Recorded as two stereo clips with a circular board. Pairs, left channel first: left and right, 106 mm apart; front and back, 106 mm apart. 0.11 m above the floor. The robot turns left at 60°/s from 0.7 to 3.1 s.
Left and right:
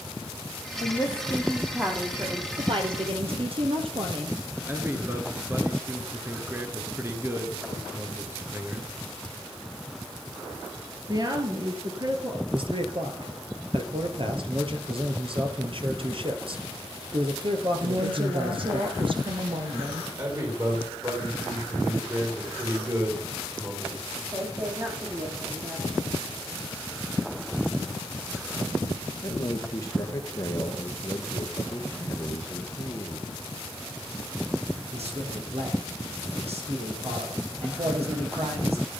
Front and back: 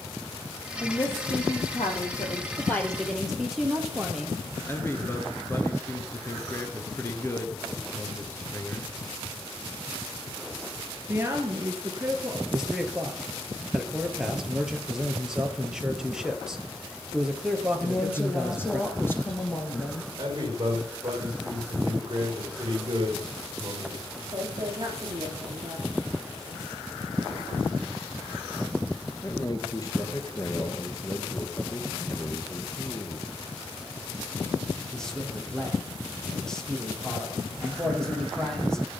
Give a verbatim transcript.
And this street is traveling for inch divided beginning to be too much for me. I think Bunny seems to think Grant is pretty good on the finger. Beyond me is the critical. It was three o'clock. At a quarter past, Merchant presented himself to insure two ships. It was a three o'clock in the fifteen times. I think Bunny seems to think Grant is pretty good on the finger. So it's not to be a thing, two traffic trail and led to a couple of caverns and fields. He slipped a flat, excusing Carl. I'm sure there's any practice.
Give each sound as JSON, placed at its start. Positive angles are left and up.
{"t": 0.8, "sound": "a woman speaking", "azimuth_deg": 60, "distance_m": 3.5}
{"t": 2.6, "sound": "a woman speaking", "azimuth_deg": -65, "distance_m": 2.5}
{"t": 4.7, "sound": "a man speaking", "azimuth_deg": -45, "distance_m": 1.8}
{"t": 11.1, "sound": "a woman speaking", "azimuth_deg": -120, "distance_m": 2.0}
{"t": 12.5, "sound": "a man speaking", "azimuth_deg": -95, "distance_m": 1.9}
{"t": 17.8, "sound": "a woman speaking", "azimuth_deg": -65, "distance_m": 2.5}
{"t": 20.2, "sound": "a man speaking", "azimuth_deg": -135, "distance_m": 7.0}
{"t": 24.3, "sound": "a woman speaking", "azimuth_deg": -130, "distance_m": 5.0}
{"t": 29.2, "sound": "a man speaking", "azimuth_deg": 40, "distance_m": 1.9}
{"t": 34.9, "sound": "a man speaking", "azimuth_deg": -85, "distance_m": 4.5}